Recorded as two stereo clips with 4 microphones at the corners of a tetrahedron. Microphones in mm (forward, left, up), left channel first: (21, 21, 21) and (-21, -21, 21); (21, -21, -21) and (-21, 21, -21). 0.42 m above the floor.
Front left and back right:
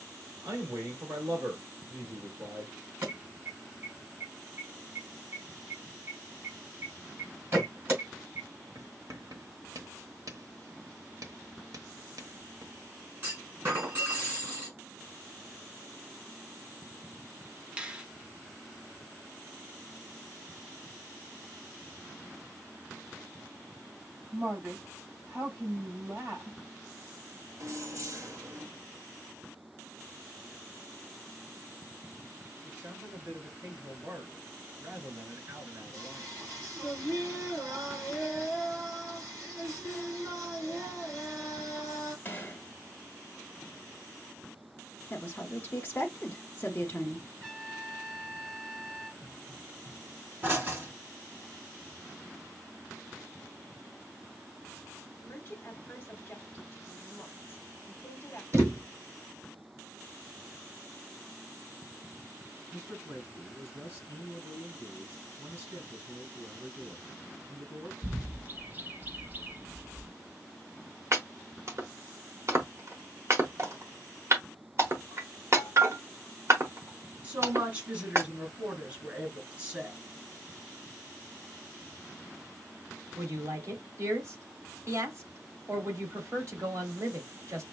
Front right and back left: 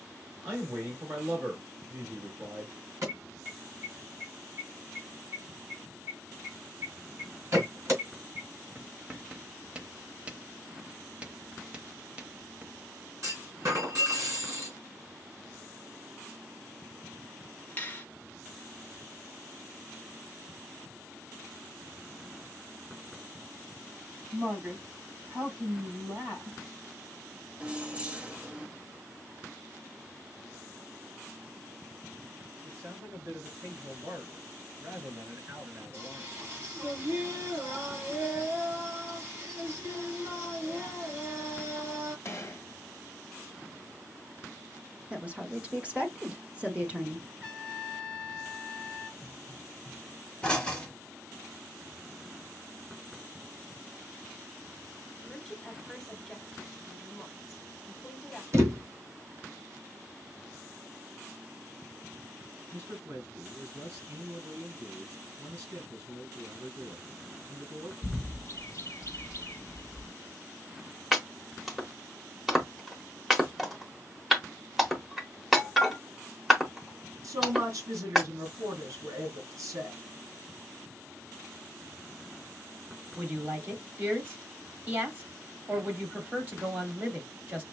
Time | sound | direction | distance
0.4 | a man speaking | 170° right | 2.0 m
3.0 | an alarm | 175° left | 3 m
8.8 | writing | 155° right | 0.8 m
13.2 | a clunk | 170° left | 3.5 m
17.8 | a finger snap | 80° right | 0.7 m
24.3 | a woman speaking | straight behind | 3.5 m
27.6 | keys jangling | 160° right | 0.8 m
32.6 | a man speaking | 175° left | 4.5 m
35.9 | singing | straight behind | 4.5 m
42.2 | a gunshot | 10° right | 1.0 m
45.1 | a woman speaking | 80° left | 1.1 m
47.4 | a trumpet | straight behind | 3 m
49.2 | a pop | 115° right | 1.6 m
55.2 | a woman speaking | 30° left | 1.5 m
58.5 | a thud | 175° left | 1.8 m
62.7 | a man speaking | 170° left | 4 m
68.0 | a bird | 80° right | 0.5 m
71.1 | chopping | 140° right | 1.1 m
77.2 | a woman speaking | 165° left | 3 m
83.2 | a woman speaking | 170° right | 1.7 m